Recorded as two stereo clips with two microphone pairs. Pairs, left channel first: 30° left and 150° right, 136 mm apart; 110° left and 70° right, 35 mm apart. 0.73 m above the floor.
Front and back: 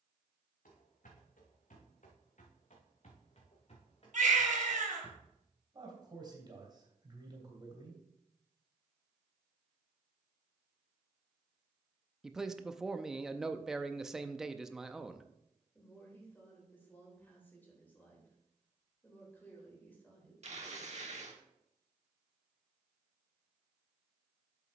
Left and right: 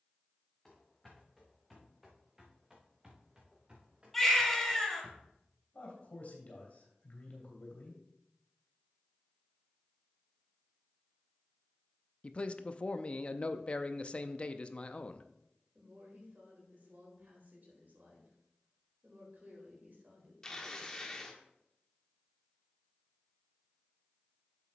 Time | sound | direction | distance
0.7 | running footsteps | 25° left | 2.5 m
4.1 | a baby crying | 175° right | 4.5 m
5.7 | a man speaking | 150° left | 3 m
12.2 | a man speaking | 120° left | 0.5 m
15.8 | a woman speaking | 50° right | 3.5 m
20.4 | tearing paper | straight behind | 1.3 m